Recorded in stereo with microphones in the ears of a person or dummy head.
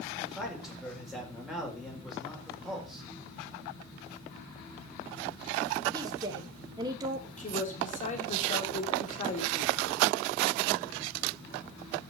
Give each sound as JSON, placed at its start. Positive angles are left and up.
{"t": 0.2, "sound": "a man speaking", "side_deg": -5, "distance_m": 5.0}
{"t": 5.9, "sound": "a woman speaking", "side_deg": -20, "distance_m": 1.8}
{"t": 7.4, "sound": "a woman speaking", "side_deg": 45, "distance_m": 3.0}